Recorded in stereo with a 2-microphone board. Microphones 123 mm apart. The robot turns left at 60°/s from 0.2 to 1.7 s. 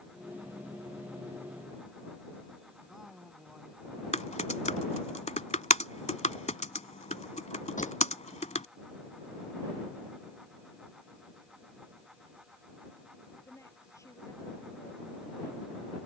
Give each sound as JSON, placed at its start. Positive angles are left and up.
{"t": 2.8, "sound": "a man speaking", "side_deg": -5}
{"t": 4.1, "sound": "typing on a keyboard", "side_deg": 60}
{"t": 7.8, "sound": "a pop", "side_deg": 75}
{"t": 13.4, "sound": "a woman speaking", "side_deg": 20}